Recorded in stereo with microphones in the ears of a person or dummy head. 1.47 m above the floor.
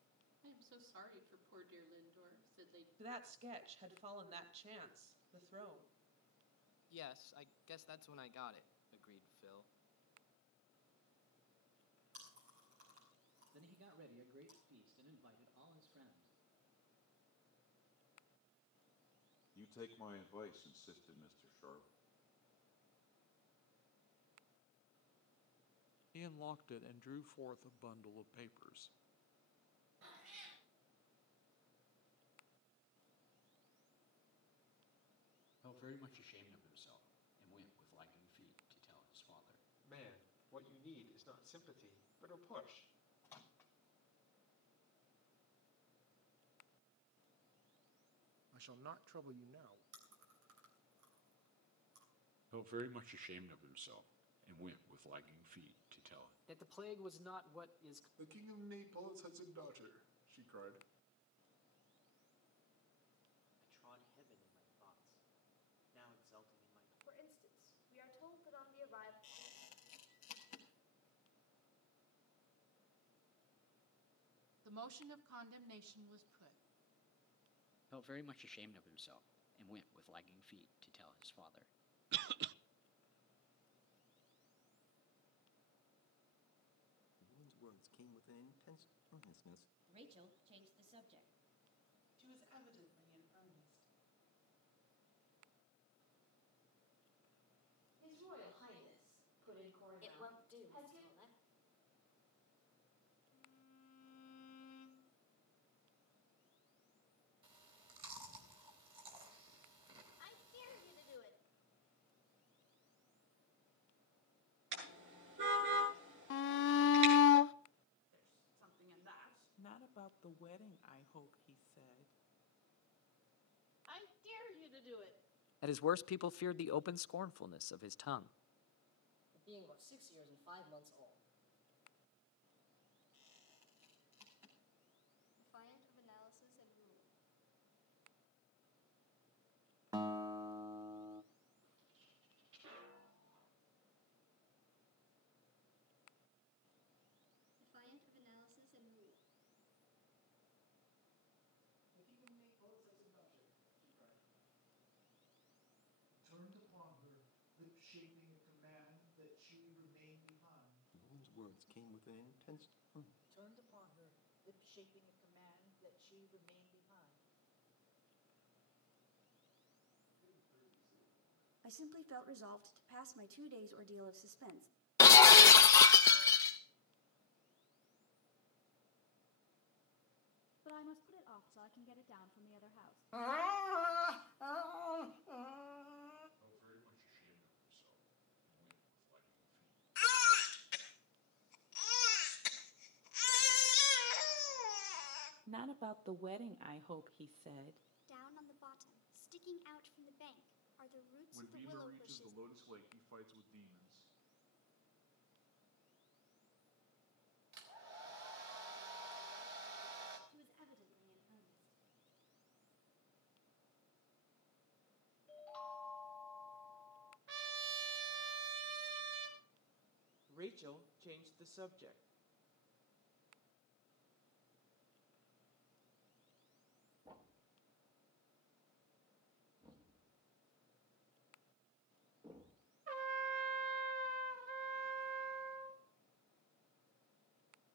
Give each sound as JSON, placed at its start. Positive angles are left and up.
{"t": 0.4, "sound": "a woman speaking", "side_deg": -65, "distance_m": 4.0}
{"t": 3.0, "sound": "a woman speaking", "side_deg": -30, "distance_m": 2.0}
{"t": 6.9, "sound": "a man speaking", "side_deg": 75, "distance_m": 0.9}
{"t": 12.1, "sound": "chewing", "side_deg": -40, "distance_m": 6.0}
{"t": 13.5, "sound": "a man speaking", "side_deg": -70, "distance_m": 2.5}
{"t": 19.6, "sound": "a man speaking", "side_deg": 10, "distance_m": 1.3}
{"t": 26.1, "sound": "a woman speaking", "side_deg": 40, "distance_m": 0.5}
{"t": 30.0, "sound": "a cat meowing", "side_deg": -75, "distance_m": 4.5}
{"t": 35.6, "sound": "a man speaking", "side_deg": 20, "distance_m": 3.5}
{"t": 39.8, "sound": "a man speaking", "side_deg": 0, "distance_m": 3.0}
{"t": 43.2, "sound": "a microwave", "side_deg": 5, "distance_m": 1.4}
{"t": 48.5, "sound": "a man speaking", "side_deg": -50, "distance_m": 0.7}
{"t": 49.9, "sound": "chewing", "side_deg": -65, "distance_m": 2.5}
{"t": 52.5, "sound": "a man speaking", "side_deg": -45, "distance_m": 1.3}
{"t": 56.5, "sound": "a man speaking", "side_deg": -5, "distance_m": 1.1}
{"t": 58.2, "sound": "a man speaking", "side_deg": -65, "distance_m": 2.5}
{"t": 63.6, "sound": "a man speaking", "side_deg": -5, "distance_m": 3.5}
{"t": 67.1, "sound": "a woman speaking", "side_deg": 35, "distance_m": 3.0}
{"t": 69.2, "sound": "a squeak", "side_deg": 30, "distance_m": 1.5}
{"t": 74.7, "sound": "a woman speaking", "side_deg": -85, "distance_m": 1.5}
{"t": 77.9, "sound": "a man speaking", "side_deg": 10, "distance_m": 0.8}
{"t": 82.1, "sound": "a cough", "side_deg": -50, "distance_m": 0.6}
{"t": 87.2, "sound": "a man speaking", "side_deg": 65, "distance_m": 1.1}
{"t": 89.9, "sound": "a woman speaking", "side_deg": -30, "distance_m": 2.0}
{"t": 92.2, "sound": "a woman speaking", "side_deg": -35, "distance_m": 9.0}
{"t": 98.0, "sound": "a woman speaking", "side_deg": -65, "distance_m": 6.0}
{"t": 100.0, "sound": "a woman speaking", "side_deg": -15, "distance_m": 6.0}
{"t": 103.3, "sound": "a violin", "side_deg": 35, "distance_m": 0.9}
{"t": 107.4, "sound": "chewing", "side_deg": -25, "distance_m": 2.0}
{"t": 110.2, "sound": "a woman speaking", "side_deg": 50, "distance_m": 2.5}
{"t": 114.7, "sound": "a car horn", "side_deg": -65, "distance_m": 9.5}
{"t": 116.3, "sound": "a shout", "side_deg": 70, "distance_m": 0.9}
{"t": 118.1, "sound": "a woman speaking", "side_deg": -65, "distance_m": 6.0}
{"t": 119.6, "sound": "a woman speaking", "side_deg": 30, "distance_m": 1.2}
{"t": 123.9, "sound": "a woman speaking", "side_deg": -10, "distance_m": 2.5}
{"t": 125.6, "sound": "a man speaking", "side_deg": 70, "distance_m": 0.5}
{"t": 129.3, "sound": "a man speaking", "side_deg": -30, "distance_m": 3.0}
{"t": 133.1, "sound": "a squeak", "side_deg": -20, "distance_m": 2.5}
{"t": 135.4, "sound": "a woman speaking", "side_deg": 60, "distance_m": 2.5}
{"t": 139.9, "sound": "a guitar", "side_deg": -15, "distance_m": 0.6}
{"t": 141.6, "sound": "footsteps", "side_deg": -65, "distance_m": 9.5}
{"t": 147.6, "sound": "a woman speaking", "side_deg": -40, "distance_m": 4.5}
{"t": 151.9, "sound": "a man speaking", "side_deg": -65, "distance_m": 9.5}
{"t": 156.1, "sound": "a man speaking", "side_deg": -85, "distance_m": 9.0}
{"t": 160.9, "sound": "a man speaking", "side_deg": 35, "distance_m": 1.3}
{"t": 163.2, "sound": "a man speaking", "side_deg": -25, "distance_m": 4.0}
{"t": 170.1, "sound": "a man speaking", "side_deg": -70, "distance_m": 8.0}
{"t": 171.6, "sound": "a woman speaking", "side_deg": -75, "distance_m": 1.7}
{"t": 175.0, "sound": "breaking glass", "side_deg": 15, "distance_m": 0.7}
{"t": 180.7, "sound": "a woman speaking", "side_deg": 30, "distance_m": 0.8}
{"t": 183.1, "sound": "crying", "side_deg": 0, "distance_m": 0.8}
{"t": 186.4, "sound": "a man speaking", "side_deg": -70, "distance_m": 7.5}
{"t": 189.9, "sound": "a baby crying", "side_deg": 45, "distance_m": 2.0}
{"t": 195.5, "sound": "a woman speaking", "side_deg": -25, "distance_m": 0.5}
{"t": 198.1, "sound": "a woman speaking", "side_deg": 75, "distance_m": 1.3}
{"t": 201.3, "sound": "a man speaking", "side_deg": -80, "distance_m": 1.5}
{"t": 207.5, "sound": "a hair dryer", "side_deg": -55, "distance_m": 3.5}
{"t": 210.3, "sound": "a woman speaking", "side_deg": -40, "distance_m": 2.5}
{"t": 215.3, "sound": "a chime", "side_deg": 15, "distance_m": 0.6}
{"t": 217.3, "sound": "a trumpet", "side_deg": -60, "distance_m": 4.5}
{"t": 220.3, "sound": "a woman speaking", "side_deg": -20, "distance_m": 1.4}
{"t": 227.1, "sound": "a thud", "side_deg": -20, "distance_m": 1.1}
{"t": 232.9, "sound": "a trumpet", "side_deg": -40, "distance_m": 1.9}